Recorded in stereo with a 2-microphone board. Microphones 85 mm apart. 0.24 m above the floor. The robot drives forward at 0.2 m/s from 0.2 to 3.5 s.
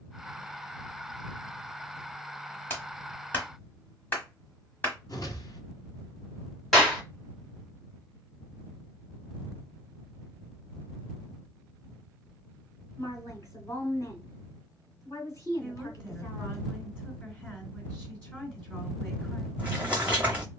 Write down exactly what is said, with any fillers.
Marlanx of all men. Why was he in the park at this hour? Broadway took her hand when she tried to draw away, crying.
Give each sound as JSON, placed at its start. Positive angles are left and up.
{"t": 2.7, "sound": "a clap", "side_deg": 25, "distance_m": 1.1}
{"t": 5.1, "sound": "a whoosh", "side_deg": 50, "distance_m": 1.3}
{"t": 6.7, "sound": "a clap", "side_deg": 5, "distance_m": 1.0}
{"t": 13.0, "sound": "a woman speaking", "side_deg": 40, "distance_m": 1.5}
{"t": 15.6, "sound": "a woman speaking", "side_deg": 15, "distance_m": 2.5}
{"t": 19.6, "sound": "footsteps", "side_deg": -15, "distance_m": 1.0}